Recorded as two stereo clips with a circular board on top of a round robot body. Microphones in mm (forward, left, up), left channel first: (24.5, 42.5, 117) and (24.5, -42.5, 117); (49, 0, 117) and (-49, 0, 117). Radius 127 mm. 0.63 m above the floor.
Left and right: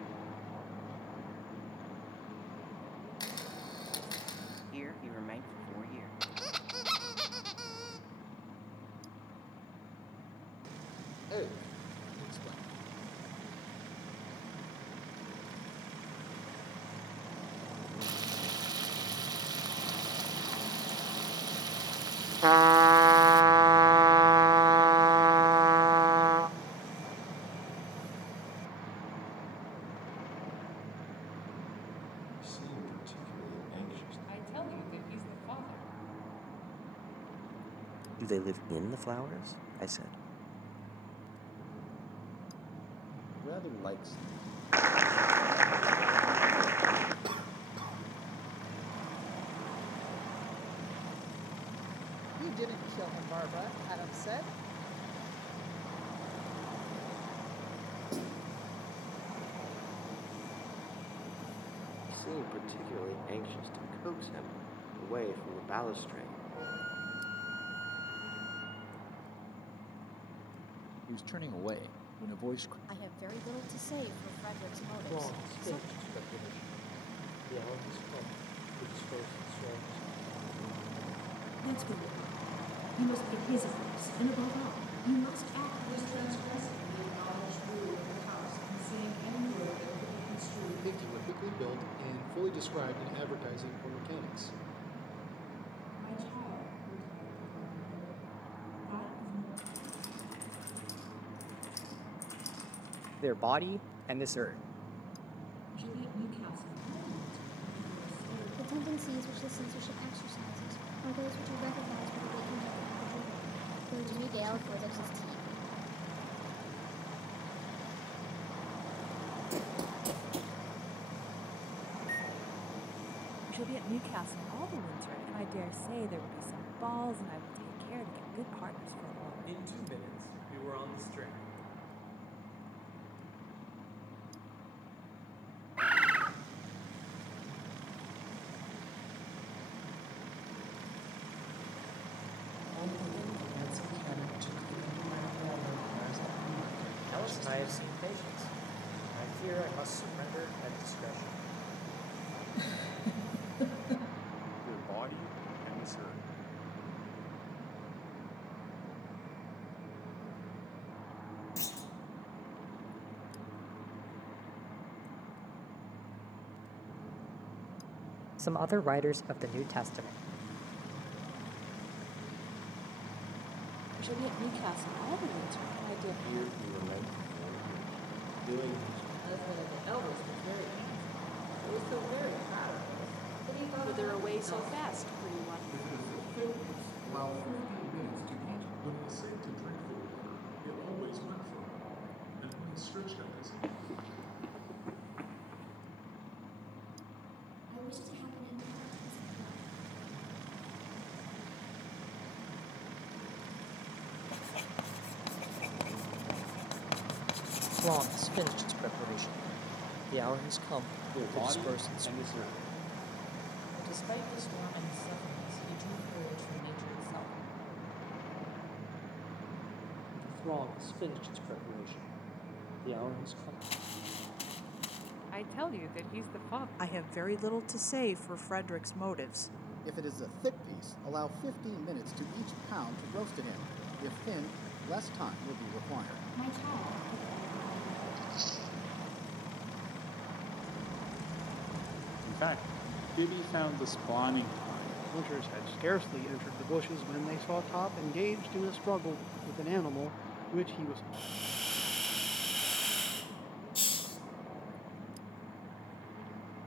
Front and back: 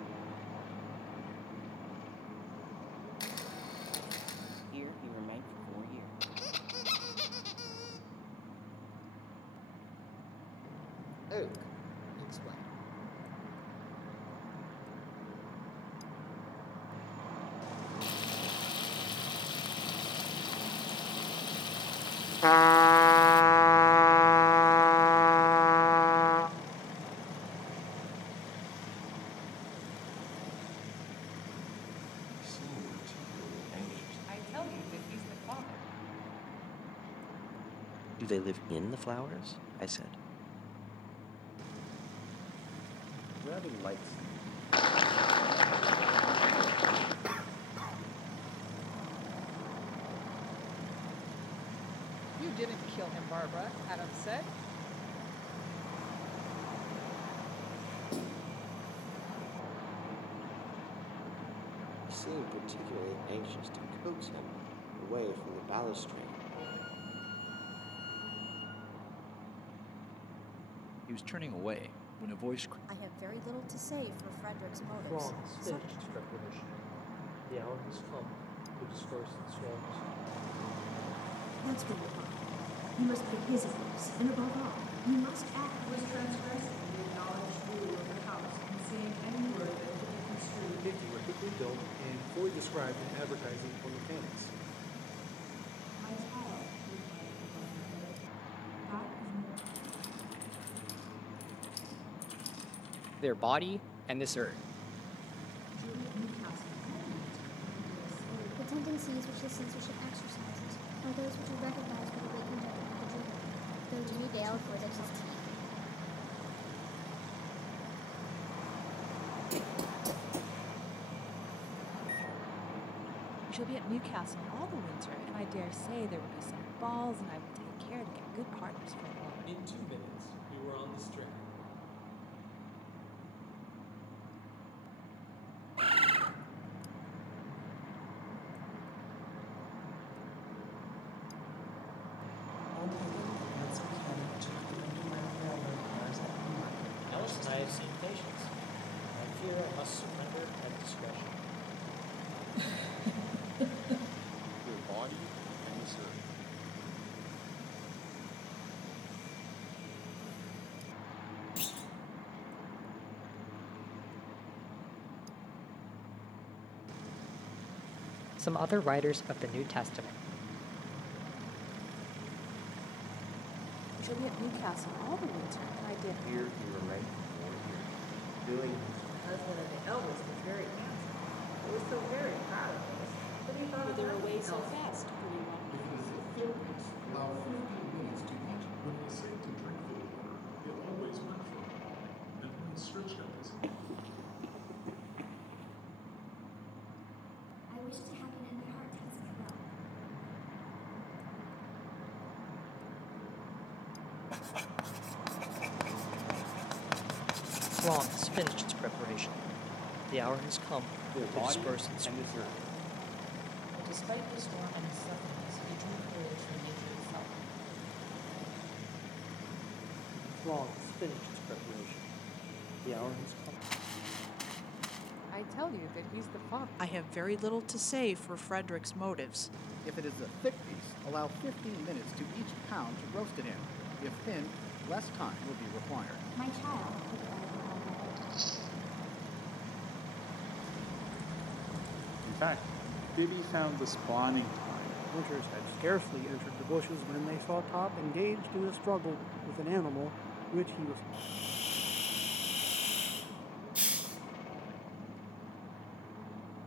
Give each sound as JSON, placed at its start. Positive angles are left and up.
{"t": 3.2, "sound": "a camera shutter", "azimuth_deg": 50, "distance_m": 5.0}
{"t": 4.7, "sound": "a man speaking", "azimuth_deg": 175, "distance_m": 1.5}
{"t": 6.2, "sound": "a squeak", "azimuth_deg": -5, "distance_m": 1.2}
{"t": 11.3, "sound": "a man speaking", "azimuth_deg": 55, "distance_m": 2.0}
{"t": 18.0, "sound": "frying", "azimuth_deg": -45, "distance_m": 0.6}
{"t": 22.4, "sound": "a trumpet", "azimuth_deg": -55, "distance_m": 0.9}
{"t": 32.4, "sound": "a man speaking", "azimuth_deg": 85, "distance_m": 5.5}
{"t": 34.3, "sound": "a woman speaking", "azimuth_deg": 90, "distance_m": 5.0}
{"t": 38.2, "sound": "a man speaking", "azimuth_deg": -75, "distance_m": 0.5}
{"t": 43.3, "sound": "a man speaking", "azimuth_deg": 60, "distance_m": 1.0}
{"t": 44.7, "sound": "a clap", "azimuth_deg": -30, "distance_m": 1.2}
{"t": 47.2, "sound": "a cough", "azimuth_deg": -105, "distance_m": 3.0}
{"t": 52.4, "sound": "a woman speaking", "azimuth_deg": -105, "distance_m": 0.8}
{"t": 58.1, "sound": "a snare drum", "azimuth_deg": -40, "distance_m": 9.0}
{"t": 62.1, "sound": "a man speaking", "azimuth_deg": 165, "distance_m": 1.9}
{"t": 66.5, "sound": "a flute", "azimuth_deg": -35, "distance_m": 9.5}
{"t": 71.1, "sound": "a man speaking", "azimuth_deg": 85, "distance_m": 0.6}
{"t": 72.9, "sound": "a woman speaking", "azimuth_deg": 130, "distance_m": 1.3}
{"t": 74.8, "sound": "a man speaking", "azimuth_deg": 100, "distance_m": 2.5}
{"t": 81.6, "sound": "a woman speaking", "azimuth_deg": 120, "distance_m": 7.0}
{"t": 85.8, "sound": "a woman speaking", "azimuth_deg": -70, "distance_m": 9.5}
{"t": 90.8, "sound": "a man speaking", "azimuth_deg": -110, "distance_m": 3.0}
{"t": 96.0, "sound": "a woman speaking", "azimuth_deg": -110, "distance_m": 9.0}
{"t": 99.6, "sound": "typing on a keyboard", "azimuth_deg": 30, "distance_m": 5.5}
{"t": 103.2, "sound": "a man speaking", "azimuth_deg": -90, "distance_m": 0.6}
{"t": 105.7, "sound": "a woman speaking", "azimuth_deg": -120, "distance_m": 7.5}
{"t": 108.6, "sound": "a woman speaking", "azimuth_deg": -125, "distance_m": 1.6}
{"t": 114.1, "sound": "a woman speaking", "azimuth_deg": -50, "distance_m": 0.9}
{"t": 119.5, "sound": "running footsteps", "azimuth_deg": -155, "distance_m": 1.0}
{"t": 122.0, "sound": "a microwave", "azimuth_deg": 35, "distance_m": 4.5}
{"t": 123.5, "sound": "a woman speaking", "azimuth_deg": -105, "distance_m": 0.7}
{"t": 129.5, "sound": "a man speaking", "azimuth_deg": -25, "distance_m": 3.0}
{"t": 135.8, "sound": "a bird", "azimuth_deg": -165, "distance_m": 1.2}
{"t": 142.8, "sound": "a woman speaking", "azimuth_deg": -50, "distance_m": 4.5}
{"t": 147.1, "sound": "a man speaking", "azimuth_deg": -35, "distance_m": 3.0}
{"t": 152.5, "sound": "a giggle", "azimuth_deg": 135, "distance_m": 5.5}
{"t": 154.6, "sound": "a man speaking", "azimuth_deg": 145, "distance_m": 1.1}
{"t": 161.6, "sound": "a clunk", "azimuth_deg": 35, "distance_m": 1.8}
{"t": 168.4, "sound": "a man speaking", "azimuth_deg": -105, "distance_m": 0.7}
{"t": 174.0, "sound": "a woman speaking", "azimuth_deg": -60, "distance_m": 1.7}
{"t": 176.2, "sound": "a man speaking", "azimuth_deg": -120, "distance_m": 3.5}
{"t": 179.1, "sound": "a woman speaking", "azimuth_deg": -115, "distance_m": 4.0}
{"t": 183.8, "sound": "a woman speaking", "azimuth_deg": 0, "distance_m": 2.5}
{"t": 185.7, "sound": "a man speaking", "azimuth_deg": -20, "distance_m": 8.0}
{"t": 188.8, "sound": "a man speaking", "azimuth_deg": -50, "distance_m": 8.5}
{"t": 193.6, "sound": "running footsteps", "azimuth_deg": 175, "distance_m": 1.1}
{"t": 197.7, "sound": "a woman speaking", "azimuth_deg": -75, "distance_m": 8.5}
{"t": 204.3, "sound": "writing", "azimuth_deg": 90, "distance_m": 1.0}
{"t": 207.6, "sound": "a man speaking", "azimuth_deg": -100, "distance_m": 0.6}
{"t": 211.1, "sound": "a man speaking", "azimuth_deg": -105, "distance_m": 1.6}
{"t": 213.8, "sound": "a woman speaking", "azimuth_deg": 130, "distance_m": 5.0}
{"t": 220.2, "sound": "a man speaking", "azimuth_deg": -70, "distance_m": 1.5}
{"t": 223.6, "sound": "crumpling", "azimuth_deg": 85, "distance_m": 0.8}
{"t": 225.3, "sound": "a woman speaking", "azimuth_deg": 25, "distance_m": 0.8}
{"t": 226.8, "sound": "a woman speaking", "azimuth_deg": 95, "distance_m": 0.6}
{"t": 229.8, "sound": "a man speaking", "azimuth_deg": -75, "distance_m": 1.1}
{"t": 236.3, "sound": "a woman speaking", "azimuth_deg": 80, "distance_m": 6.5}
{"t": 238.2, "sound": "chewing", "azimuth_deg": -130, "distance_m": 1.1}
{"t": 240.6, "sound": "a crack", "azimuth_deg": 35, "distance_m": 5.0}
{"t": 242.2, "sound": "a man speaking", "azimuth_deg": 130, "distance_m": 1.7}
{"t": 245.0, "sound": "a man speaking", "azimuth_deg": 150, "distance_m": 0.5}
{"t": 251.1, "sound": "a hiss", "azimuth_deg": 5, "distance_m": 5.5}
{"t": 253.8, "sound": "a hiss", "azimuth_deg": 105, "distance_m": 2.0}